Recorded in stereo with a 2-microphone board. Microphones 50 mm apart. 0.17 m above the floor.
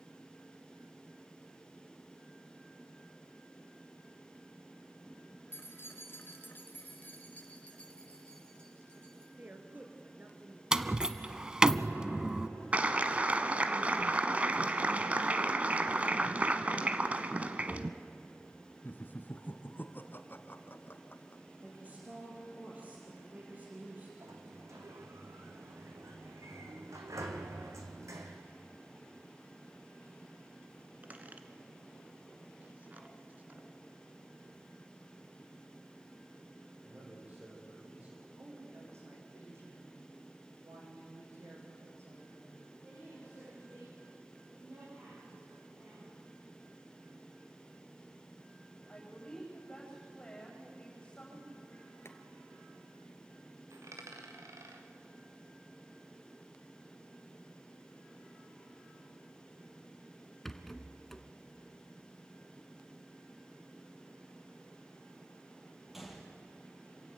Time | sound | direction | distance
5.5 | keys jangling | 55° left (ahead or behind) | 1.5 m
9.4 | a woman speaking | 35° right (ahead or behind) | 2.5 m
10.7 | a door slam | 15° right (ahead or behind) | 0.8 m
12.7 | a clap | 30° right (ahead or behind) | 0.9 m
18.8 | laughter | 45° left (ahead or behind) | 1.3 m
21.6 | a woman speaking | 35° right (ahead or behind) | 5 m
24.2 | a sliding door | 85° right | 2.5 m
31.0 | a squeak | 35° right (ahead or behind) | 1.6 m
36.8 | a man speaking | 30° right (ahead or behind) | 4.5 m
38.4 | a woman speaking | 65° right (ahead or behind) | 9 m
42.8 | a woman speaking | 70° right (ahead or behind) | 9 m
48.9 | a woman speaking | 20° left (ahead or behind) | 9 m
52.0 | boiling | 55° left (ahead or behind) | 1.6 m
53.7 | a dropped coin | 75° right (ahead or behind) | 3.5 m
60.5 | a rattle | 5° left (ahead or behind) | 1.1 m
65.9 | a gunshot | 5° right (ahead or behind) | 3.5 m